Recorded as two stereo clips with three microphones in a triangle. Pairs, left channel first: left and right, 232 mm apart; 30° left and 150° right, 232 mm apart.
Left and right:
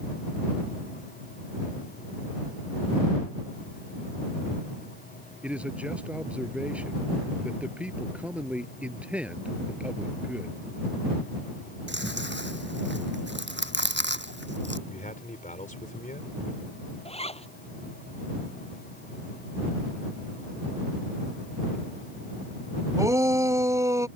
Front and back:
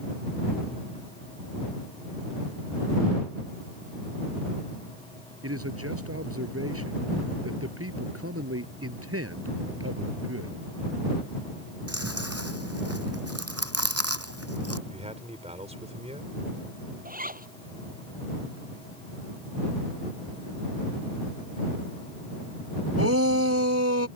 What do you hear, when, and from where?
5.4 s a man speaking: 175° right
11.9 s chewing: 135° right
14.9 s a man speaking: 145° left
17.1 s a zipper: 155° left
23.0 s a shout: 170° right